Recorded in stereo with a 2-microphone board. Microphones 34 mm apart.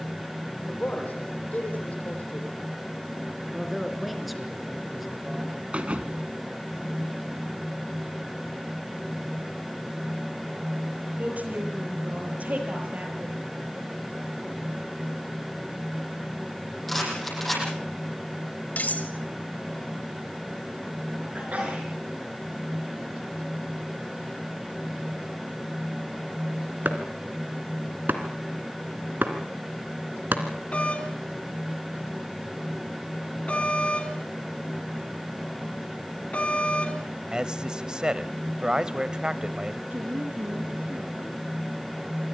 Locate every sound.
0.7 s a man speaking: 45° left (ahead or behind), 9.5 m
3.5 s a man speaking: 5° right (ahead or behind), 3 m
5.7 s a thud: 35° right (ahead or behind), 1.6 m
11.2 s a woman speaking: 50° right (ahead or behind), 7 m
16.9 s a rattle: 5° left (ahead or behind), 9.5 m
18.8 s cutlery clinking: 50° left (ahead or behind), 1.6 m
21.3 s a sneeze: 45° right (ahead or behind), 5.5 m
26.9 s chopping: 70° right (ahead or behind), 2.5 m
30.7 s a doorbell: 45° left (ahead or behind), 3.5 m
37.3 s a man speaking: 25° right (ahead or behind), 1.1 m
39.9 s a woman speaking: 75° right (ahead or behind), 3 m